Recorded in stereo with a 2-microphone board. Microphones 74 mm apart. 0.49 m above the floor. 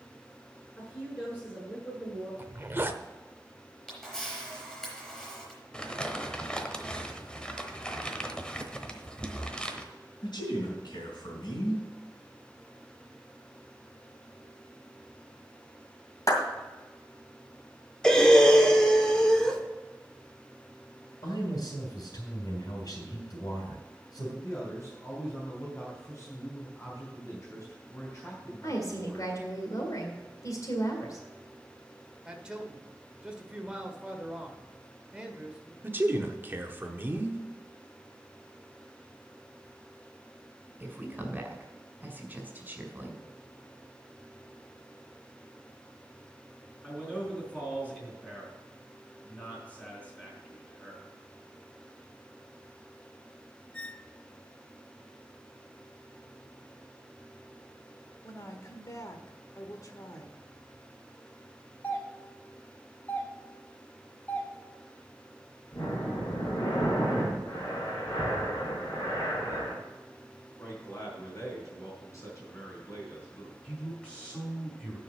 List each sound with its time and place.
0.8 s a woman speaking: 15° left (ahead or behind), 5.5 m
2.4 s a zipper: 30° right (ahead or behind), 0.7 m
3.9 s a camera shutter: 10° left (ahead or behind), 5 m
5.7 s crumpling: 10° left (ahead or behind), 1.0 m
10.2 s a man speaking: 70° left (ahead or behind), 3 m
16.3 s a clap: 45° left (ahead or behind), 2.5 m
18.0 s breathing: 10° left (ahead or behind), 1.2 m
21.2 s a man speaking: 55° left (ahead or behind), 3 m
24.4 s a man speaking: 45° left (ahead or behind), 3.5 m
28.6 s a woman speaking: 50° left (ahead or behind), 2.0 m
32.2 s a man speaking: 10° right (ahead or behind), 1.4 m
35.8 s a man speaking: 25° right (ahead or behind), 1.0 m
40.8 s a woman speaking: 20° right (ahead or behind), 2.5 m
46.8 s a man speaking: 15° left (ahead or behind), 4 m
53.7 s a squeak: 20° left (ahead or behind), 0.5 m
58.2 s a woman speaking: 45° left (ahead or behind), 1.2 m
61.8 s a doorbell: 25° left (ahead or behind), 1.6 m
65.7 s breathing: 50° left (ahead or behind), 4 m
70.6 s a man speaking: 40° left (ahead or behind), 4.5 m
73.6 s a man speaking: 15° left (ahead or behind), 4.5 m